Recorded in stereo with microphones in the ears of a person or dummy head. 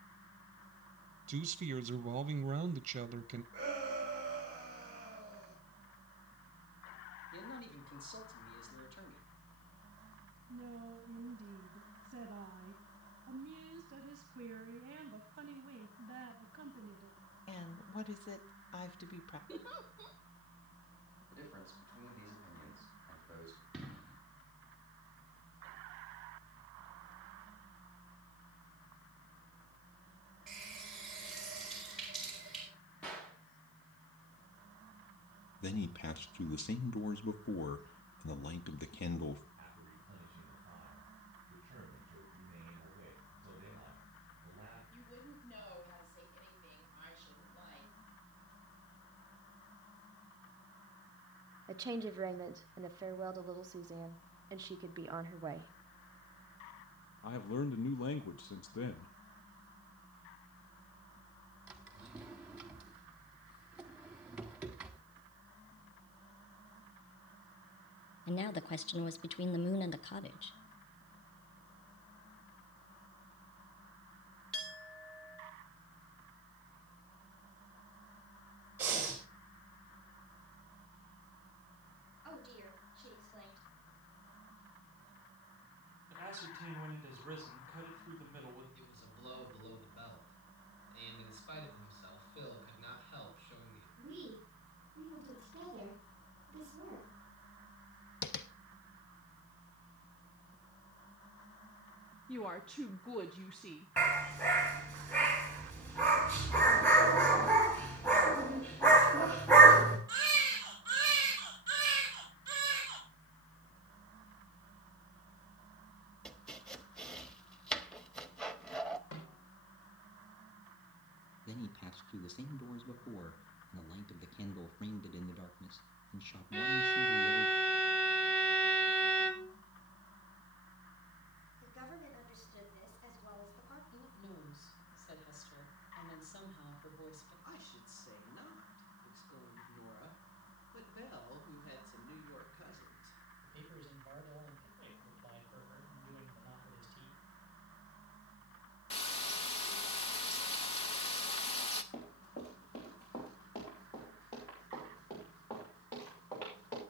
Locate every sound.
1.3 s a man speaking: 40° right (ahead or behind), 0.5 m
3.5 s a shout: 35° right (ahead or behind), 4.5 m
7.3 s a man speaking: 60° left (ahead or behind), 3.5 m
10.5 s a woman speaking: 55° right (ahead or behind), 1.5 m
17.5 s a woman speaking: 30° left (ahead or behind), 0.9 m
19.5 s a giggle: 10° left (ahead or behind), 1.2 m
21.3 s a man speaking: 10° left (ahead or behind), 6.5 m
23.7 s an explosion: 5° right (ahead or behind), 2.5 m
30.5 s a running tap: 5° right (ahead or behind), 4.5 m
33.0 s a gunshot: 5° left (ahead or behind), 1.0 m
35.6 s a man speaking: 50° left (ahead or behind), 0.8 m
39.6 s a man speaking: 40° right (ahead or behind), 6 m
44.9 s a woman speaking: 35° left (ahead or behind), 6.5 m
51.7 s a woman speaking: 25° right (ahead or behind), 0.7 m
57.2 s a man speaking: 65° left (ahead or behind), 0.6 m
61.7 s a drawer: 10° right (ahead or behind), 1.1 m
68.3 s a woman speaking: 35° left (ahead or behind), 0.5 m
74.5 s a clink: centre (ahead or behind), 1.5 m
78.8 s breathing: 15° right (ahead or behind), 3 m
82.2 s a woman speaking: 5° right (ahead or behind), 8 m
86.1 s a man speaking: 15° right (ahead or behind), 5 m
88.8 s a man speaking: 50° left (ahead or behind), 7.5 m
94.0 s a woman speaking: 45° right (ahead or behind), 5 m
98.2 s tapping: 45° left (ahead or behind), 0.5 m
102.3 s a woman speaking: 5° left (ahead or behind), 0.5 m
104.0 s a dog barking: 5° left (ahead or behind), 2.5 m
110.1 s a baby crying: 25° right (ahead or behind), 6 m
116.2 s chopping: 5° left (ahead or behind), 0.6 m
119.1 s a snare drum: 70° left (ahead or behind), 4.5 m
121.5 s a man speaking: 30° left (ahead or behind), 1.8 m
126.5 s a violin: 10° left (ahead or behind), 0.9 m
131.6 s a woman speaking: 70° left (ahead or behind), 8.5 m
133.9 s a woman speaking: 85° left, 6.5 m
137.4 s a woman speaking: 80° left, 3 m
143.4 s a man speaking: 35° right (ahead or behind), 5.5 m
148.9 s frying: 25° left (ahead or behind), 0.6 m
151.9 s running footsteps: 35° left (ahead or behind), 3.5 m; by 156.9 s 10° left (ahead or behind), 7.5 m